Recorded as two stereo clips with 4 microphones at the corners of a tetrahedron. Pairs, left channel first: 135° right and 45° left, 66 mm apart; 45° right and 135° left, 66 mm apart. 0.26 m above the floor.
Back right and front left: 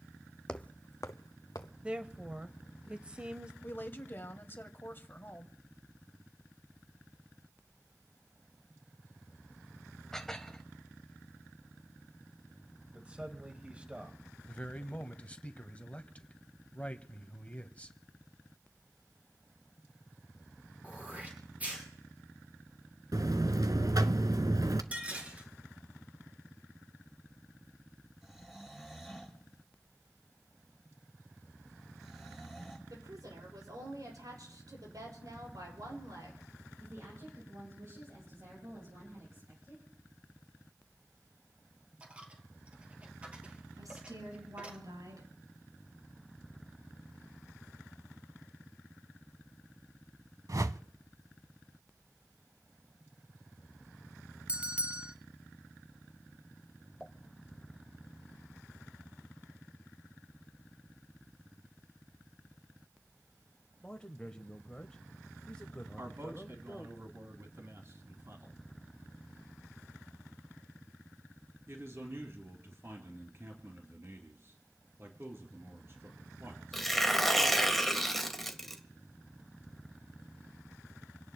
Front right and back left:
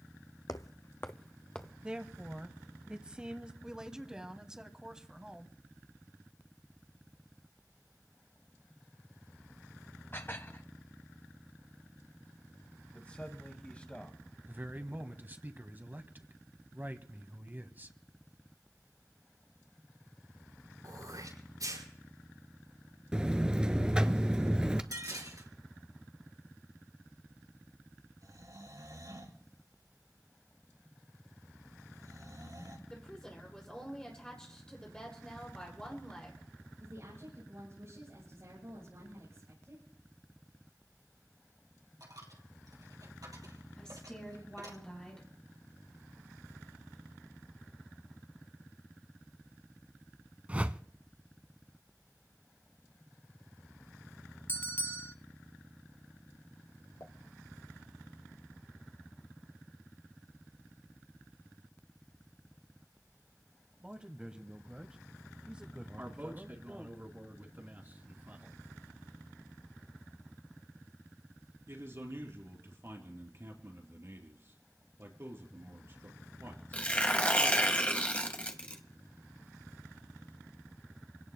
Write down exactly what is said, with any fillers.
Therefore, it seems we laid you down and set a course for home. But suddenly he stopped. The very moment a speaker is elected. Write me who he is. The prisoner was only attached to the bed now by one leg. Is the object of one's wishes as desirable as one had expected? I stared wild-eyed. Martin Reginald Grudge. He's a good Our boats fellow. had gone overboard with the masts and funnel. It is unusual to find an encampment of the natives, like those of the more obstructed whites.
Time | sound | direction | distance
0.5 | footsteps | 55° right | 0.8 m
1.8 | a woman speaking | 90° left | 1.0 m
3.6 | a woman speaking | 155° right | 1.1 m
10.1 | dishes clattering | 55° right | 1.0 m
12.9 | a man speaking | straight ahead | 1.3 m
14.5 | a man speaking | 170° left | 1.3 m
20.8 | throat clearing | 115° left | 9 m
23.1 | a buzzer | 60° left | 0.7 m
24.9 | dishes clattering | 115° left | 3 m
28.2 | snoring | 130° left | 5 m
32.9 | a woman speaking | 30° left | 6 m
36.8 | a woman speaking | 90° left | 9.5 m
42.0 | a dropped coin | 115° left | 3 m
43.8 | a woman speaking | 30° left | 7.5 m
50.5 | a whoosh | 65° left | 0.6 m
54.5 | a bell | 10° right | 0.8 m
57.0 | a pop | 55° right | 0.8 m
63.8 | a man speaking | 175° left | 1.0 m
66.0 | a man speaking | 80° left | 2.5 m
71.7 | a man speaking | 90° left | 4 m
76.7 | tearing paper | 50° right | 1.4 m